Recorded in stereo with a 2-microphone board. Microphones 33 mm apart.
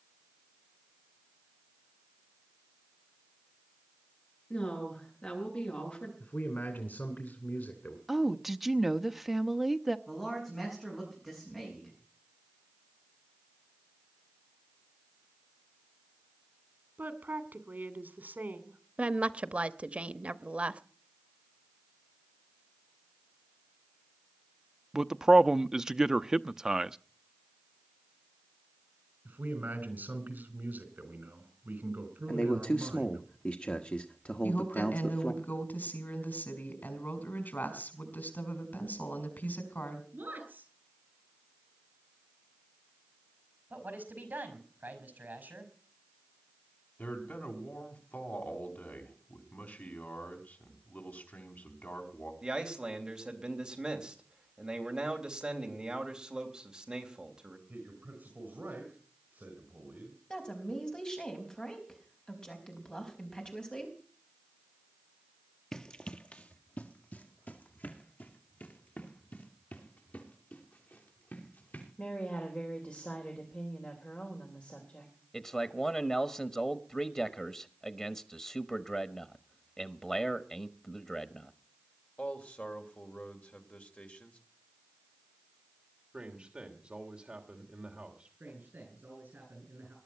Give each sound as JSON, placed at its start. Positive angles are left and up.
{"t": 4.5, "sound": "a woman speaking", "side_deg": 40, "distance_m": 8.5}
{"t": 6.2, "sound": "a man speaking", "side_deg": 65, "distance_m": 2.5}
{"t": 8.1, "sound": "a woman speaking", "side_deg": -5, "distance_m": 1.0}
{"t": 10.1, "sound": "a man speaking", "side_deg": 10, "distance_m": 8.5}
{"t": 17.0, "sound": "a woman speaking", "side_deg": -70, "distance_m": 2.5}
{"t": 19.0, "sound": "a woman speaking", "side_deg": -45, "distance_m": 0.9}
{"t": 24.9, "sound": "a man speaking", "side_deg": -20, "distance_m": 0.5}
{"t": 29.2, "sound": "a man speaking", "side_deg": -70, "distance_m": 4.5}
{"t": 32.3, "sound": "a man speaking", "side_deg": 35, "distance_m": 1.1}
{"t": 34.4, "sound": "a woman speaking", "side_deg": 75, "distance_m": 4.0}
{"t": 40.1, "sound": "a woman speaking", "side_deg": -75, "distance_m": 6.5}
{"t": 43.7, "sound": "a man speaking", "side_deg": -65, "distance_m": 5.0}
{"t": 47.0, "sound": "a man speaking", "side_deg": 70, "distance_m": 5.0}
{"t": 52.4, "sound": "a man speaking", "side_deg": -20, "distance_m": 3.5}
{"t": 57.7, "sound": "a man speaking", "side_deg": -60, "distance_m": 6.5}
{"t": 60.3, "sound": "a woman speaking", "side_deg": 25, "distance_m": 4.5}
{"t": 65.7, "sound": "running footsteps", "side_deg": 20, "distance_m": 0.7}
{"t": 72.0, "sound": "a woman speaking", "side_deg": 40, "distance_m": 3.5}
{"t": 75.3, "sound": "a man speaking", "side_deg": 20, "distance_m": 1.1}
{"t": 82.2, "sound": "a man speaking", "side_deg": 50, "distance_m": 3.0}
{"t": 86.1, "sound": "a man speaking", "side_deg": -30, "distance_m": 3.0}
{"t": 88.4, "sound": "a man speaking", "side_deg": -70, "distance_m": 10.0}